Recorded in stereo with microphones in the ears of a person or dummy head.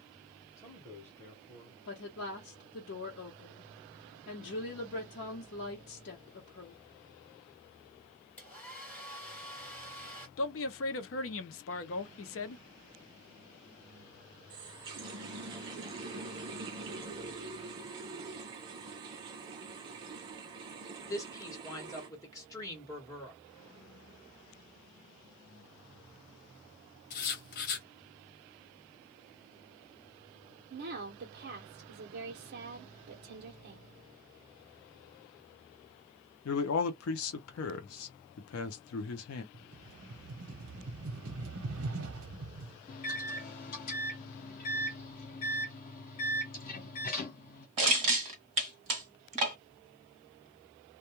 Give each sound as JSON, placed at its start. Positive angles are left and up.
{"t": 0.6, "sound": "a man speaking", "side_deg": 5, "distance_m": 0.8}
{"t": 1.9, "sound": "a woman speaking", "side_deg": 70, "distance_m": 1.0}
{"t": 8.4, "sound": "a hair dryer", "side_deg": 5, "distance_m": 1.4}
{"t": 10.4, "sound": "a man speaking", "side_deg": 65, "distance_m": 0.6}
{"t": 14.5, "sound": "a running tap", "side_deg": -25, "distance_m": 0.6}
{"t": 21.1, "sound": "a woman speaking", "side_deg": 20, "distance_m": 1.1}
{"t": 27.1, "sound": "writing", "side_deg": 50, "distance_m": 1.2}
{"t": 30.7, "sound": "a woman speaking", "side_deg": -60, "distance_m": 0.8}
{"t": 36.5, "sound": "a man speaking", "side_deg": 70, "distance_m": 0.6}
{"t": 39.5, "sound": "a rattle", "side_deg": -75, "distance_m": 0.9}
{"t": 42.9, "sound": "a microwave", "side_deg": 45, "distance_m": 0.6}
{"t": 47.8, "sound": "crushing", "side_deg": -35, "distance_m": 1.4}